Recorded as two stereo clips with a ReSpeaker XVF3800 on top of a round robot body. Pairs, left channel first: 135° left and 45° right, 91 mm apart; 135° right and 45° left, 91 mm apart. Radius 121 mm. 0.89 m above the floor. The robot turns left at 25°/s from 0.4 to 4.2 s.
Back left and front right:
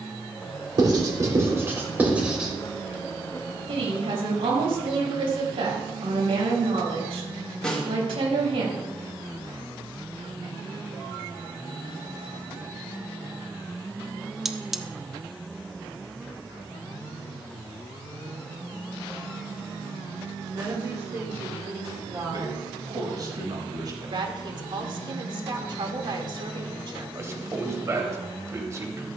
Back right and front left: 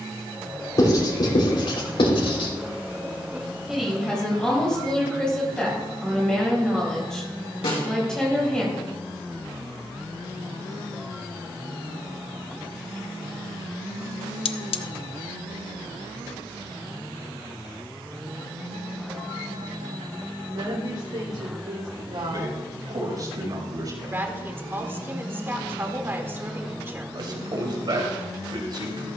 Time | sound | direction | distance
0.8 | writing | 85° right | 3.5 m
3.7 | a woman speaking | 40° right | 5.5 m
7.6 | a snare drum | 145° right | 4.5 m
14.4 | cutlery clinking | 130° right | 0.7 m
20.5 | a woman speaking | 10° left | 3 m
22.3 | a man speaking | straight ahead | 5.5 m
24.0 | a woman speaking | 20° right | 2 m
27.1 | a man speaking | 10° left | 3 m